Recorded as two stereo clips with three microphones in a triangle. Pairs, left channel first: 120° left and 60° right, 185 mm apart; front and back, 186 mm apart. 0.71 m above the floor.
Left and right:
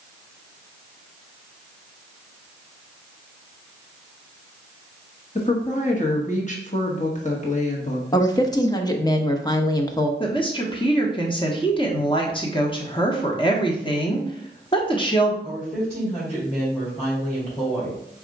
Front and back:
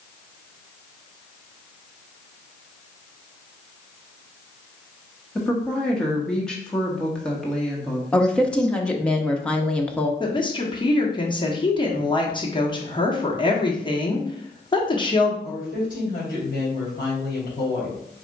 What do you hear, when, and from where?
5.3 s a woman speaking: 85° left, 1.1 m
8.1 s a woman speaking: 80° left, 0.6 m
10.2 s a woman speaking: 60° left, 1.1 m
15.4 s a woman speaking: 40° left, 2.5 m